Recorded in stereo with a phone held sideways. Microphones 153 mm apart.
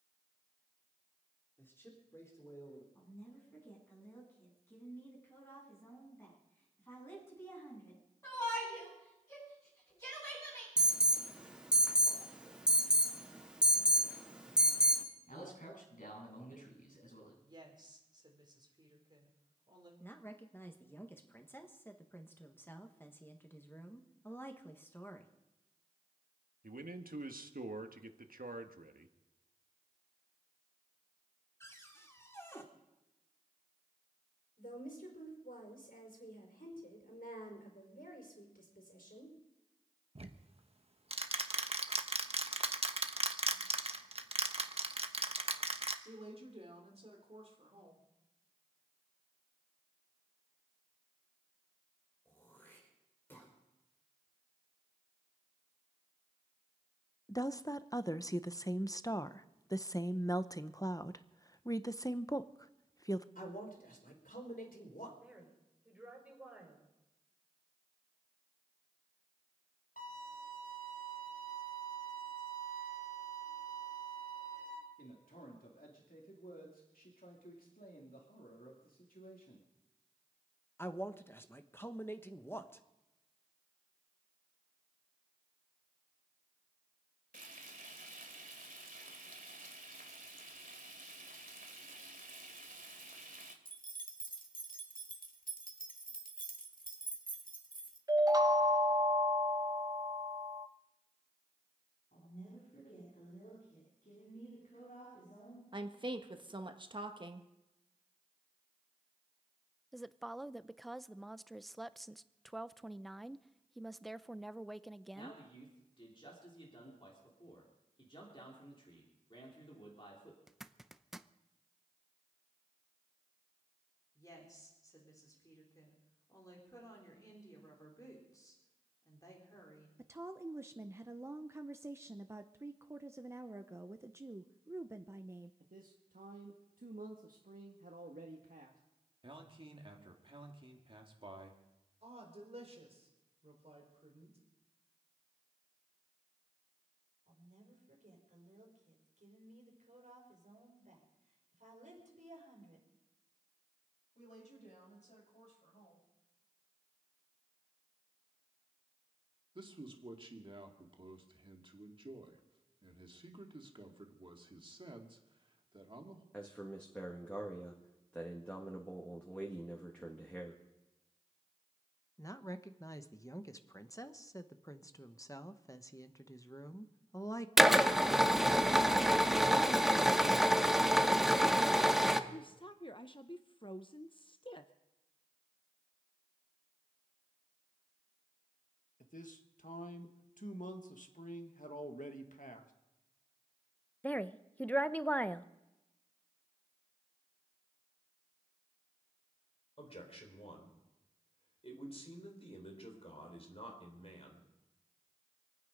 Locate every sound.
1.6 s a man speaking: 15° left (ahead or behind), 3.5 m; by 2.9 s 20° left (ahead or behind), 4 m
3.0 s a woman speaking: 15° left (ahead or behind), 8.5 m
8.2 s a shout: 25° left (ahead or behind), 9.5 m
10.8 s an alarm: 5° right (ahead or behind), 1.5 m
15.3 s a man speaking: 70° left (ahead or behind), 9.5 m
17.4 s a woman speaking: 30° right (ahead or behind), 4.5 m
20.0 s a woman speaking: 15° left (ahead or behind), 1.5 m
26.6 s a man speaking: 85° right, 1.3 m
31.6 s a cupboard door: 20° left (ahead or behind), 1.9 m
34.6 s a woman speaking: 85° left, 5 m
40.1 s ticking: 45° right (ahead or behind), 1.1 m
46.0 s a woman speaking: 45° right (ahead or behind), 3 m
52.2 s throat clearing: 15° left (ahead or behind), 5 m
57.3 s a woman speaking: 25° left (ahead or behind), 0.7 m
63.4 s a man speaking: 85° left, 3.5 m
65.2 s a woman speaking: 10° right (ahead or behind), 6.5 m
70.0 s a violin: 85° left, 5.5 m
75.0 s a man speaking: 85° left, 2.5 m
80.8 s a man speaking: 15° left (ahead or behind), 1.1 m
87.3 s frying: 75° right (ahead or behind), 2 m
93.7 s keys jangling: 80° left, 1.9 m
98.1 s a chime: 25° right (ahead or behind), 0.6 m
102.1 s a woman speaking: 65° left (ahead or behind), 8 m
105.7 s a woman speaking: 35° right (ahead or behind), 1.1 m
109.9 s a woman speaking: centre (ahead or behind), 0.6 m
115.2 s a man speaking: 35° left (ahead or behind), 3.5 m
120.5 s a zipper: centre (ahead or behind), 0.6 m
124.2 s a woman speaking: 25° left (ahead or behind), 4 m
130.0 s a woman speaking: 20° right (ahead or behind), 0.7 m
135.6 s a man speaking: 75° right (ahead or behind), 1.5 m
139.2 s a man speaking: 40° right (ahead or behind), 2.5 m
142.0 s a man speaking: 45° right (ahead or behind), 4.5 m
147.3 s a woman speaking: 60° right (ahead or behind), 5 m
154.2 s a woman speaking: 55° left (ahead or behind), 7.5 m
159.6 s a man speaking: 35° right (ahead or behind), 2 m
166.3 s a man speaking: 10° left (ahead or behind), 1.7 m
172.2 s a woman speaking: 20° left (ahead or behind), 0.9 m
177.6 s a drill: centre (ahead or behind), 0.8 m
182.3 s a woman speaking: 35° left (ahead or behind), 0.6 m
189.0 s a man speaking: 65° left (ahead or behind), 1.7 m
194.0 s a woman speaking: 10° left (ahead or behind), 0.6 m
199.8 s a man speaking: 45° left (ahead or behind), 4 m